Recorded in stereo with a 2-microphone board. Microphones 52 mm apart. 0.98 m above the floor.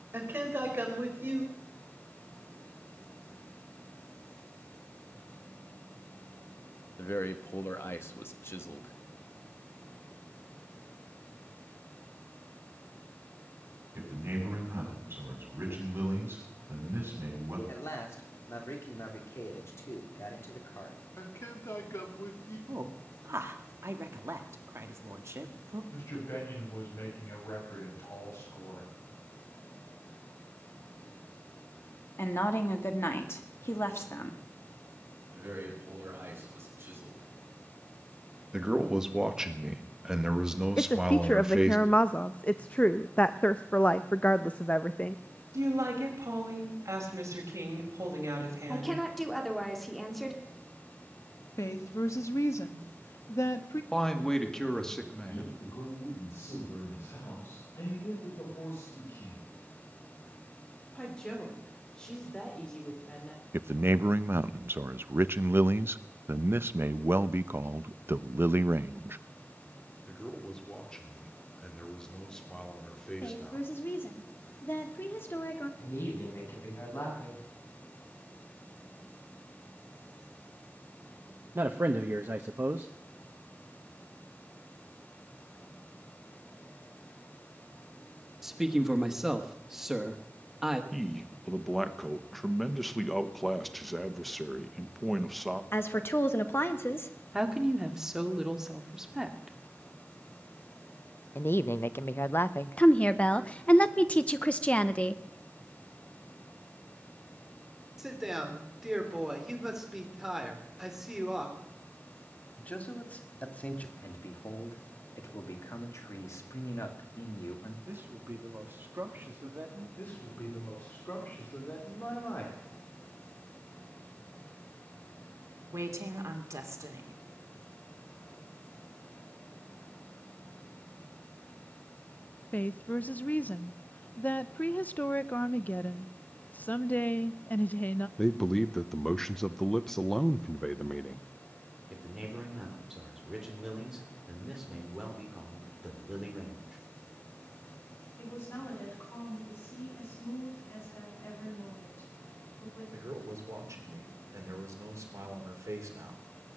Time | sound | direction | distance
0.1 | a man speaking | 45° right (ahead or behind) | 5 m
7.0 | a man speaking | 55° left (ahead or behind) | 1.3 m
13.9 | a man speaking | 50° right (ahead or behind) | 7 m
17.7 | a man speaking | 60° left (ahead or behind) | 3.5 m
21.2 | a man speaking | 65° left (ahead or behind) | 3 m
22.7 | a woman speaking | 60° right (ahead or behind) | 1.8 m
25.9 | a man speaking | 70° left (ahead or behind) | 7.5 m
32.2 | a woman speaking | 55° left (ahead or behind) | 1.9 m
35.3 | a man speaking | 45° right (ahead or behind) | 6.5 m
38.5 | a man speaking | 10° right (ahead or behind) | 1.7 m
40.8 | a woman speaking | 30° left (ahead or behind) | 0.5 m
45.5 | a woman speaking | 80° right | 5 m
48.7 | a woman speaking | 5° left (ahead or behind) | 2.5 m
51.6 | a woman speaking | 70° left (ahead or behind) | 1.5 m
53.9 | a woman speaking | 15° left (ahead or behind) | 2 m
55.2 | a man speaking | 80° left | 5.5 m
61.0 | a woman speaking | 20° left (ahead or behind) | 3 m
63.5 | a man speaking | 45° right (ahead or behind) | 0.6 m
70.1 | a man speaking | 15° left (ahead or behind) | 3 m
73.2 | a woman speaking | 50° left (ahead or behind) | 2.5 m
75.8 | a woman speaking | 65° left (ahead or behind) | 9 m
81.5 | a man speaking | 55° right (ahead or behind) | 0.9 m
88.4 | a man speaking | 10° right (ahead or behind) | 1.2 m
90.9 | a man speaking | centre (ahead or behind) | 1.2 m
95.7 | a woman speaking | 50° left (ahead or behind) | 1.3 m
97.3 | a woman speaking | 10° right (ahead or behind) | 2.0 m
101.3 | a woman speaking | 45° left (ahead or behind) | 0.7 m
102.8 | a woman speaking | 25° left (ahead or behind) | 0.8 m
108.0 | a man speaking | 5° right (ahead or behind) | 3.5 m
112.6 | a man speaking | 30° left (ahead or behind) | 2 m
114.0 | a man speaking | 70° left (ahead or behind) | 2 m
117.9 | a man speaking | 45° right (ahead or behind) | 2.5 m
120.0 | a man speaking | 45° left (ahead or behind) | 3.5 m
125.7 | a woman speaking | 85° right | 2.5 m
132.5 | a woman speaking | 35° left (ahead or behind) | 0.5 m
138.2 | a man speaking | 10° left (ahead or behind) | 0.6 m
141.9 | a man speaking | 10° right (ahead or behind) | 3.5 m
148.2 | a woman speaking | 55° left (ahead or behind) | 9 m
152.9 | a man speaking | 80° right | 3 m